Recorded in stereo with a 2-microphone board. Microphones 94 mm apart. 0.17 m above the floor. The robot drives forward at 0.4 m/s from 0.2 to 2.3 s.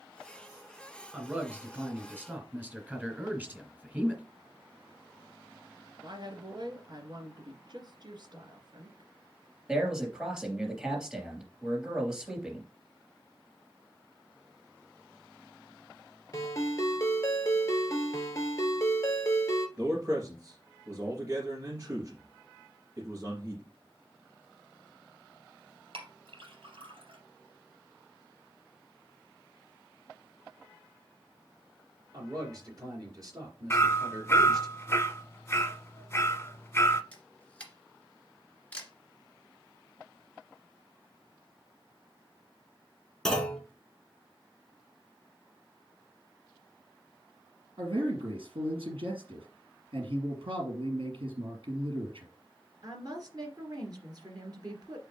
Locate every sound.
1.1 s a man speaking: 15° right (ahead or behind), 2.5 m; by 4.2 s 20° right (ahead or behind), 2 m
6.0 s a woman speaking: 55° right (ahead or behind), 2 m
9.7 s a man speaking: 10° right (ahead or behind), 3 m
16.3 s a ringtone: 35° left (ahead or behind), 1.3 m
19.8 s a man speaking: 35° right (ahead or behind), 2.5 m
25.9 s a clink: 70° right (ahead or behind), 3 m
32.1 s a man speaking: 40° right (ahead or behind), 3 m
33.7 s hammering: 25° left (ahead or behind), 0.8 m
37.1 s a camera shutter: 15° left (ahead or behind), 1.9 m
43.2 s a clunk: 5° left (ahead or behind), 2 m
47.8 s a man speaking: 70° right (ahead or behind), 4 m
52.8 s a woman speaking: 45° right (ahead or behind), 2.5 m